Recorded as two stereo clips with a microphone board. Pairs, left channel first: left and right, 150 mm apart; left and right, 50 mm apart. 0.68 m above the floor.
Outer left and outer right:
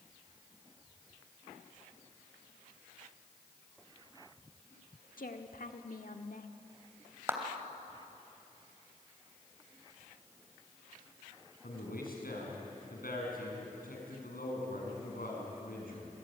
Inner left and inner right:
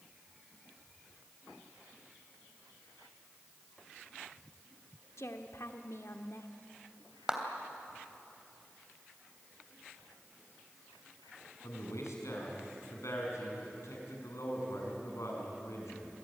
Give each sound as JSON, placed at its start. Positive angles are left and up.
{"t": 5.2, "sound": "a woman speaking", "side_deg": 70, "distance_m": 1.4}
{"t": 7.3, "sound": "a clap", "side_deg": -15, "distance_m": 3.0}
{"t": 11.6, "sound": "a man speaking", "side_deg": 85, "distance_m": 7.0}